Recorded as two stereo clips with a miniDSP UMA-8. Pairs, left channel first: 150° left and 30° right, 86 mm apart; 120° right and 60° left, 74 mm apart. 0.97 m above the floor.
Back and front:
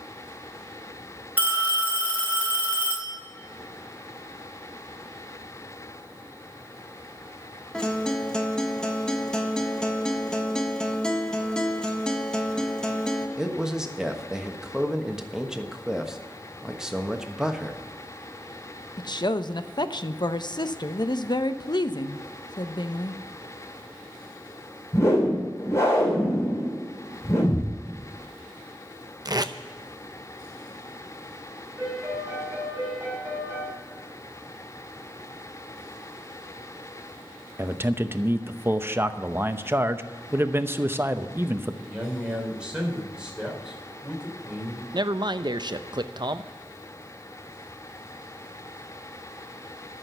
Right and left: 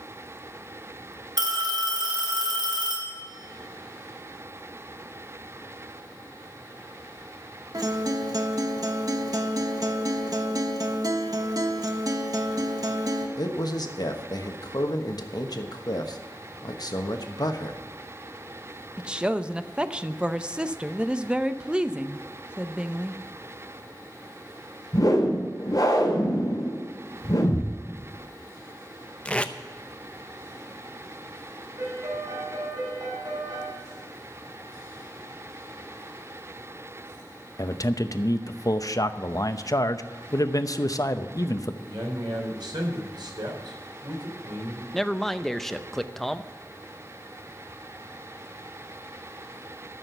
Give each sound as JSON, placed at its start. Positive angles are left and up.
{"t": 1.4, "sound": "a phone ringing", "azimuth_deg": 40, "distance_m": 4.0}
{"t": 7.7, "sound": "a guitar", "azimuth_deg": 70, "distance_m": 1.3}
{"t": 13.4, "sound": "a man speaking", "azimuth_deg": -110, "distance_m": 1.2}
{"t": 19.0, "sound": "a woman speaking", "azimuth_deg": 135, "distance_m": 0.7}
{"t": 24.9, "sound": "a whoosh", "azimuth_deg": -160, "distance_m": 3.5}
{"t": 29.2, "sound": "tape being pulled", "azimuth_deg": -50, "distance_m": 0.6}
{"t": 31.8, "sound": "a piano", "azimuth_deg": 35, "distance_m": 7.0}
{"t": 37.6, "sound": "a man speaking", "azimuth_deg": -90, "distance_m": 0.7}
{"t": 41.8, "sound": "a man speaking", "azimuth_deg": 50, "distance_m": 4.0}
{"t": 44.9, "sound": "a man speaking", "azimuth_deg": -35, "distance_m": 0.6}